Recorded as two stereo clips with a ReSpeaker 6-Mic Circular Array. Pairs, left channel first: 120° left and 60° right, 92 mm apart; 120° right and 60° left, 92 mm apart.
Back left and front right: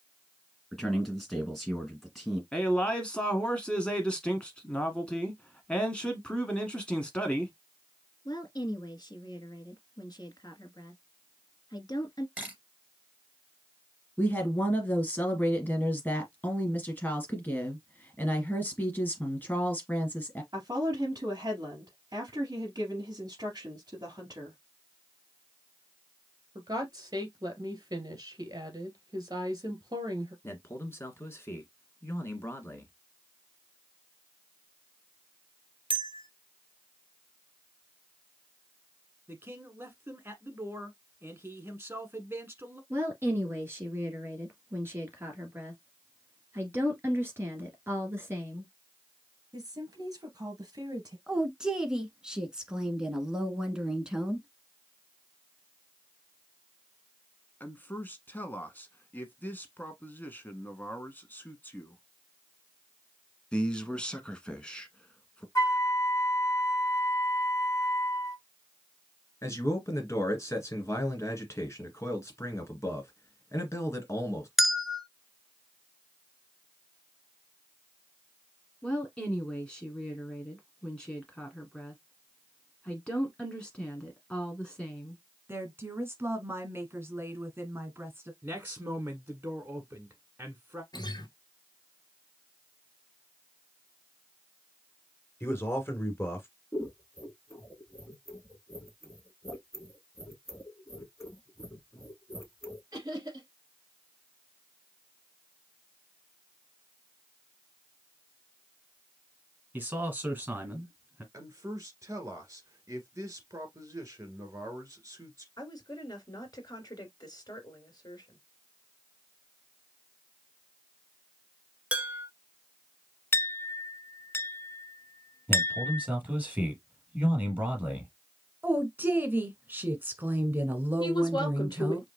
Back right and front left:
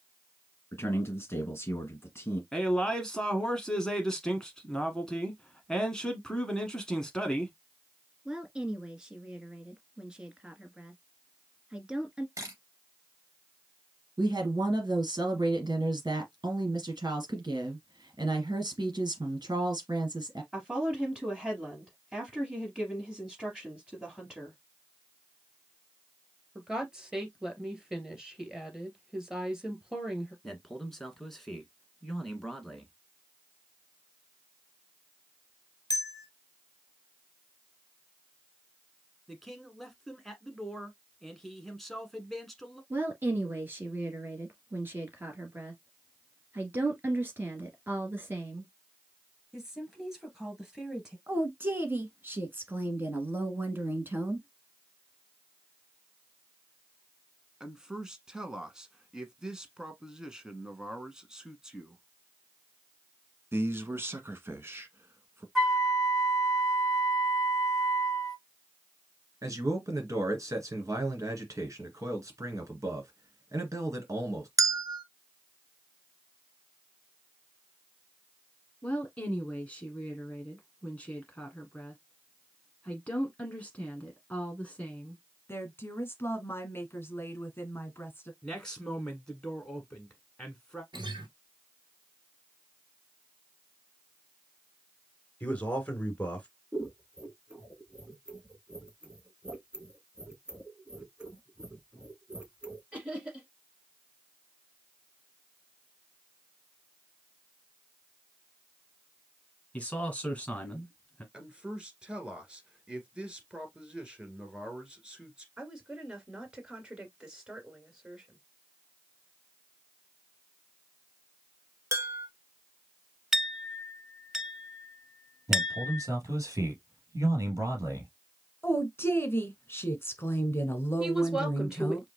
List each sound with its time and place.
0.7 s a man speaking: 150° right, 1.9 m
2.5 s a man speaking: 175° left, 1.2 m
8.2 s a woman speaking: 140° left, 1.6 m
12.4 s a camera shutter: 10° left, 3 m
14.2 s a woman speaking: 55° left, 1.8 m
20.5 s a woman speaking: 20° right, 3 m
26.6 s a woman speaking: 20° right, 2 m
30.4 s a man speaking: 155° left, 1.6 m
35.9 s a bell: 75° right, 0.6 m
39.3 s a man speaking: 35° right, 1.3 m
42.9 s a woman speaking: straight ahead, 1.9 m
49.5 s a woman speaking: 25° right, 2.5 m
51.3 s a woman speaking: 15° left, 1.3 m
57.6 s a man speaking: 130° left, 1.1 m
63.5 s a man speaking: 55° left, 1.1 m
65.5 s a flute: 155° left, 2 m
69.4 s a man speaking: 85° left, 1.9 m
74.6 s a bell: 30° left, 0.8 m
78.8 s a woman speaking: 175° right, 1.2 m
85.5 s a woman speaking: 85° right, 1.4 m
88.4 s a man speaking: 50° right, 1.3 m
90.9 s a guitar: 90° left, 1.2 m
95.4 s a man speaking: 175° left, 2 m
96.7 s scissors: 130° left, 1.1 m
102.9 s laughter: 15° right, 3 m
109.7 s a man speaking: 75° right, 1.8 m
111.3 s a man speaking: 15° right, 2 m
115.6 s a woman speaking: 140° left, 2.5 m
121.9 s dishes clattering: 15° left, 1.5 m
123.3 s a clink: 140° left, 0.6 m
125.5 s a man speaking: 10° left, 3.5 m
128.6 s a woman speaking: 100° right, 1.1 m
131.0 s a woman speaking: 145° left, 2 m